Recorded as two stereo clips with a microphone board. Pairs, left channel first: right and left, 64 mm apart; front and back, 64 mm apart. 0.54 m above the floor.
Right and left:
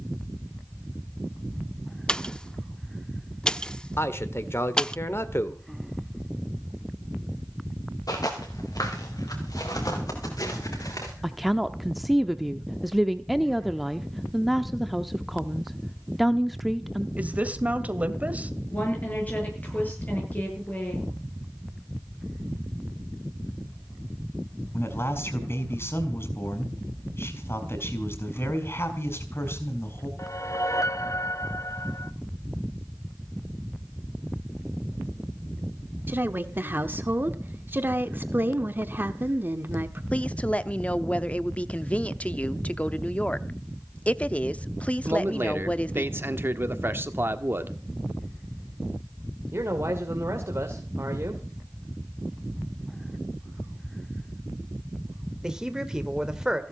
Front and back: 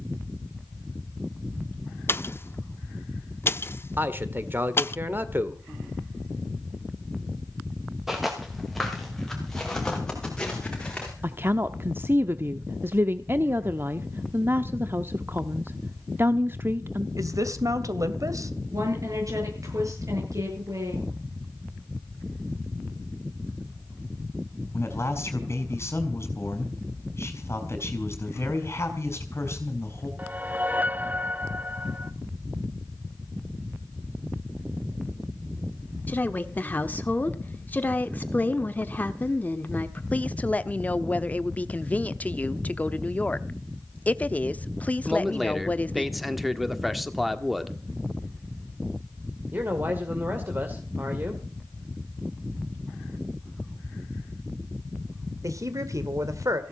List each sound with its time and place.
2.1 s a pop: 20° right, 0.5 m
4.0 s a man speaking: 130° right, 1.3 m
8.1 s footsteps: 95° right, 4 m; by 11.1 s 75° right, 7 m
11.2 s a woman speaking: straight behind, 0.7 m
17.2 s a woman speaking: 155° left, 2 m
18.7 s a woman speaking: 150° right, 9.5 m
24.7 s a man speaking: 45° right, 4 m
30.2 s a whoosh: 120° right, 0.7 m
36.1 s a woman speaking: 50° left, 1.4 m
40.1 s a woman speaking: 40° right, 0.7 m
45.0 s a man speaking: 90° left, 1.4 m
49.5 s a man speaking: 130° left, 2 m
55.4 s a man speaking: 170° left, 2 m